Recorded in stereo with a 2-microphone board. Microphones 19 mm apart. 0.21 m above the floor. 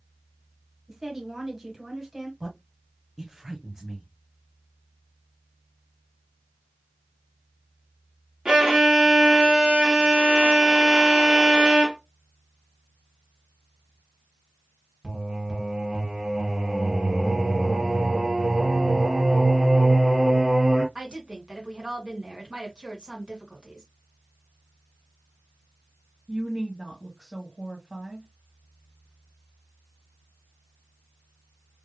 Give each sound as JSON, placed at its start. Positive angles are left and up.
{"t": 0.9, "sound": "a woman speaking", "side_deg": -20, "distance_m": 1.2}
{"t": 2.4, "sound": "a man speaking", "side_deg": -20, "distance_m": 1.0}
{"t": 8.4, "sound": "a violin", "side_deg": -50, "distance_m": 1.8}
{"t": 15.0, "sound": "singing", "side_deg": -45, "distance_m": 1.5}
{"t": 20.9, "sound": "a woman speaking", "side_deg": -50, "distance_m": 1.7}
{"t": 26.3, "sound": "a woman speaking", "side_deg": -25, "distance_m": 1.5}